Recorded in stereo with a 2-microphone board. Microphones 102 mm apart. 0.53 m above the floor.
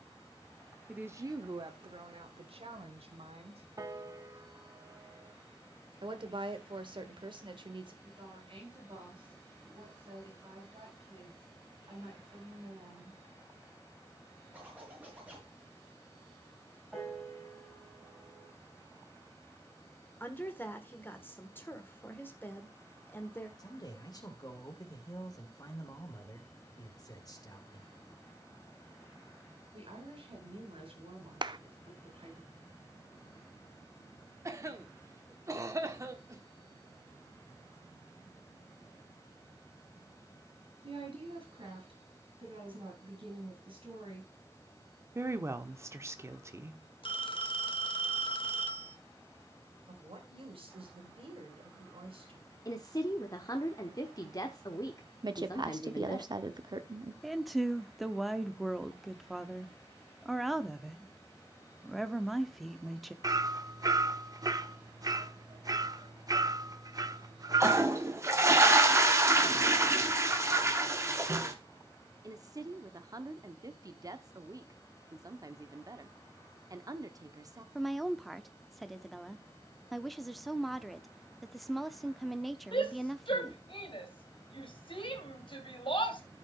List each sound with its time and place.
0.9 s a woman speaking: 10° right (ahead or behind), 0.7 m; by 3.7 s 75° right (ahead or behind), 2.5 m
3.8 s a piano: 35° right (ahead or behind), 0.8 m
6.0 s a woman speaking: 50° right (ahead or behind), 1.5 m
8.0 s a woman speaking: 55° right (ahead or behind), 6.5 m
14.5 s a zipper: 15° right (ahead or behind), 4.5 m
16.9 s a piano: 5° right (ahead or behind), 5 m
20.2 s a woman speaking: 20° left (ahead or behind), 1.5 m
23.6 s a man speaking: 40° left (ahead or behind), 2 m
29.7 s a woman speaking: 60° right (ahead or behind), 5 m
31.4 s a clap: 45° right (ahead or behind), 0.6 m
34.5 s a cough: 30° right (ahead or behind), 1.5 m
40.8 s a woman speaking: 55° right (ahead or behind), 7 m
45.1 s a woman speaking: 25° right (ahead or behind), 1.0 m
47.0 s a phone ringing: 60° left (ahead or behind), 1.1 m
49.9 s a woman speaking: 60° right (ahead or behind), 2.5 m
52.6 s a woman speaking: 35° left (ahead or behind), 1.0 m
55.2 s a woman speaking: 45° right (ahead or behind), 0.9 m
57.2 s a woman speaking: centre (ahead or behind), 0.8 m
63.2 s hammering: 35° right (ahead or behind), 0.7 m
67.6 s a toilet flushing: 30° right (ahead or behind), 1.1 m
72.2 s a woman speaking: 35° right (ahead or behind), 1.0 m
77.8 s a woman speaking: centre (ahead or behind), 0.6 m
82.7 s a shout: 55° left (ahead or behind), 2.5 m